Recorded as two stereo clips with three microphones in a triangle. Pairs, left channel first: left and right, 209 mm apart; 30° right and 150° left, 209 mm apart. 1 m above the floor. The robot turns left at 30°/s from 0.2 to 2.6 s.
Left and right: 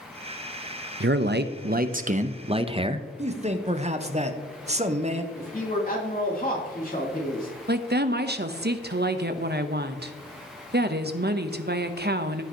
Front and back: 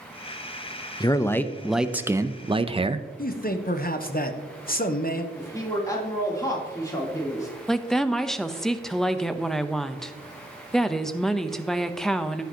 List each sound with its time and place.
1.0 s a man speaking: 100° right, 0.5 m; by 3.1 s 145° right, 0.5 m
3.2 s a man speaking: 45° right, 0.8 m
5.3 s a man speaking: 45° left, 3 m
7.7 s a woman speaking: 120° right, 0.7 m